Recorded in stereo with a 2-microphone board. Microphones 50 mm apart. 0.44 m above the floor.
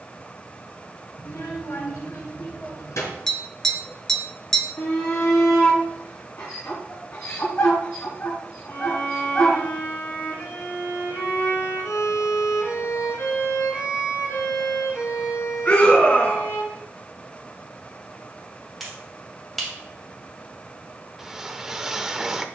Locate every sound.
1.2 s a child speaking: 80° left, 4 m
3.3 s tapping: 10° left (ahead or behind), 1.4 m
4.8 s a shout: 55° left (ahead or behind), 4 m
8.7 s a violin: 70° left (ahead or behind), 2.5 m
15.7 s a scream: 30° left (ahead or behind), 4 m
18.8 s a finger snap: centre (ahead or behind), 2.5 m
21.2 s a whoosh: 10° right (ahead or behind), 0.7 m